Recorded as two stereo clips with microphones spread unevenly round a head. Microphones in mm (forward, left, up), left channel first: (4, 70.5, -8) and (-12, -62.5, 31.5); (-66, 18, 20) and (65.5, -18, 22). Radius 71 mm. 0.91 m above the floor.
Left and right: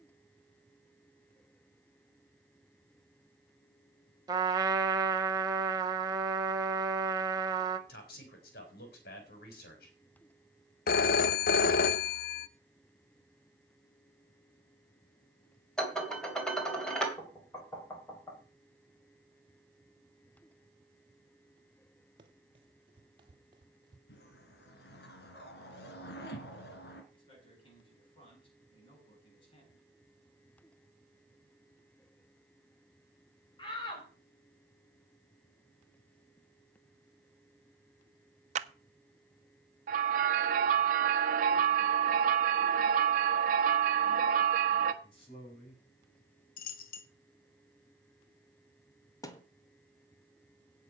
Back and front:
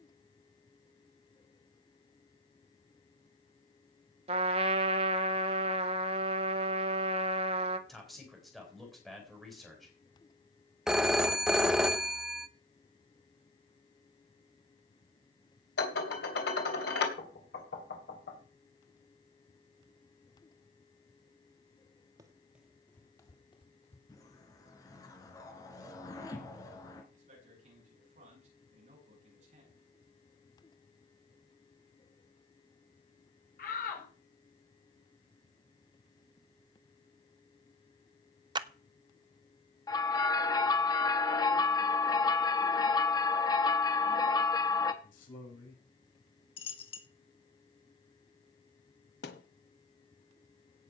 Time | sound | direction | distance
4.3 | a trumpet | 55° right | 1.0 m
7.9 | a man speaking | 75° left | 4.5 m
10.9 | a phone ringing | 70° left | 0.6 m
15.8 | dishes clattering | 170° left | 2.5 m
17.2 | knocking | 150° left | 4 m
22.2 | running footsteps | 75° right | 1.3 m
24.1 | a whoosh | 100° left | 2 m
27.1 | a man speaking | 30° left | 7.5 m
33.6 | a shout | 140° left | 4.5 m
38.5 | a clap | 60° right | 0.7 m
39.9 | a bell | 130° right | 1.2 m
45.0 | a man speaking | 140° left | 6.5 m
46.6 | a dropped coin | 115° left | 1.0 m
49.2 | a thud | 155° left | 1.5 m